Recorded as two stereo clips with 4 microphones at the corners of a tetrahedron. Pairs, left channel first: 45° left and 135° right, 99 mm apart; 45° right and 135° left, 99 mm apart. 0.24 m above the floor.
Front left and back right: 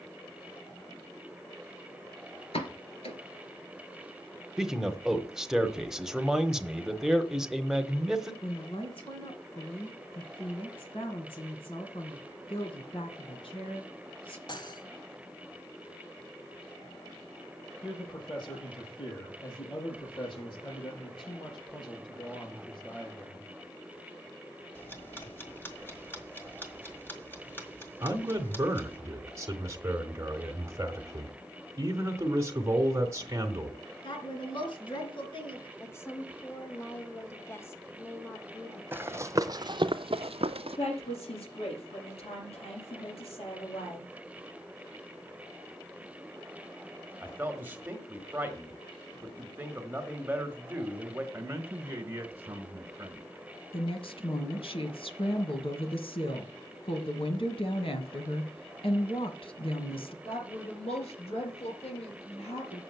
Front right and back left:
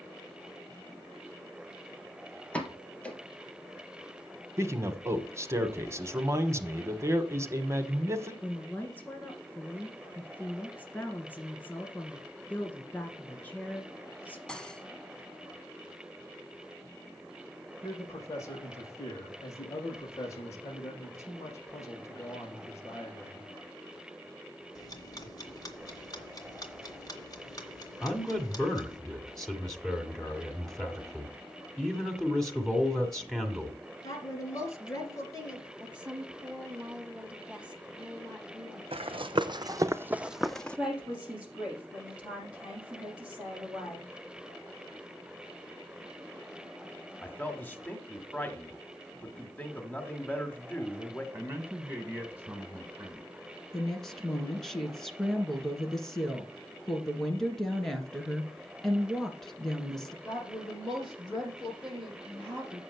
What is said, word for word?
Speaking of oak staircases reminds me that there is a magnificent... When the lights went up fully, the phoenix, balancing itself on the gilded back of a chair... Here the professor interfered, as the other professor was evidently too much puzzled to go on with his diagram. I'm glad Bernard did, said Miss Berengaria emphatically, even at the risk of all that scandal. That were the most dreadful thing that some poor mild guest may not even. Great was his grief when the time came for her to sail away. I felt distinctly frightened, but could think of nothing better to do than wait. I mentioned the idea to some of my friends. The next moment she had scrambled over the sill, pulled the window down after her, and walked down the stairs. That were the most dreadful thing that could happen.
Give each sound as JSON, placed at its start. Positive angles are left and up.
{"t": 2.5, "sound": "a pop", "azimuth_deg": 30, "distance_m": 2.0}
{"t": 4.6, "sound": "a man speaking", "azimuth_deg": 145, "distance_m": 1.0}
{"t": 8.4, "sound": "a woman speaking", "azimuth_deg": 25, "distance_m": 2.5}
{"t": 14.5, "sound": "cutlery clinking", "azimuth_deg": 35, "distance_m": 1.0}
{"t": 17.8, "sound": "a man speaking", "azimuth_deg": 15, "distance_m": 5.5}
{"t": 24.8, "sound": "ticking", "azimuth_deg": -15, "distance_m": 1.9}
{"t": 28.0, "sound": "a man speaking", "azimuth_deg": -130, "distance_m": 1.6}
{"t": 34.0, "sound": "a woman speaking", "azimuth_deg": 10, "distance_m": 3.5}
{"t": 35.8, "sound": "a woman speaking", "azimuth_deg": 70, "distance_m": 1.5}
{"t": 38.9, "sound": "running footsteps", "azimuth_deg": 155, "distance_m": 0.9}
{"t": 40.8, "sound": "a woman speaking", "azimuth_deg": 55, "distance_m": 6.5}
{"t": 47.2, "sound": "a man speaking", "azimuth_deg": -95, "distance_m": 1.6}
{"t": 51.3, "sound": "a man speaking", "azimuth_deg": 180, "distance_m": 1.1}
{"t": 53.7, "sound": "a woman speaking", "azimuth_deg": 40, "distance_m": 2.0}
{"t": 60.2, "sound": "a woman speaking", "azimuth_deg": 50, "distance_m": 6.0}